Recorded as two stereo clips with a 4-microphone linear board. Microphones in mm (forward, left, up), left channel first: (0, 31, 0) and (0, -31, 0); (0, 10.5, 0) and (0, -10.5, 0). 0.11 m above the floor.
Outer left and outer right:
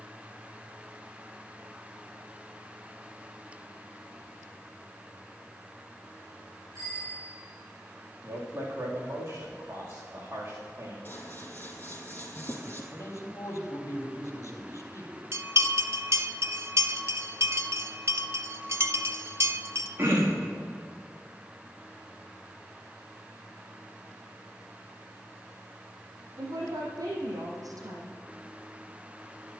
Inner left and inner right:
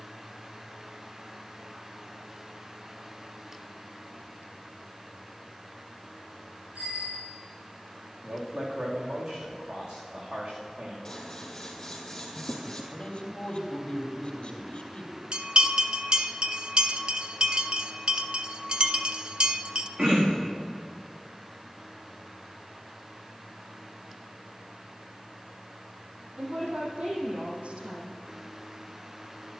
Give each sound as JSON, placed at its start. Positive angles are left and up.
{"t": 6.8, "sound": "a bicycle bell", "side_deg": -50, "distance_m": 6.5}
{"t": 8.2, "sound": "a man speaking", "side_deg": -40, "distance_m": 7.0}
{"t": 11.1, "sound": "scissors", "side_deg": 35, "distance_m": 2.5}
{"t": 12.9, "sound": "a man speaking", "side_deg": 60, "distance_m": 3.5}
{"t": 15.3, "sound": "a bell", "side_deg": -55, "distance_m": 0.7}
{"t": 20.0, "sound": "throat clearing", "side_deg": -35, "distance_m": 6.0}
{"t": 26.4, "sound": "a woman speaking", "side_deg": -75, "distance_m": 6.0}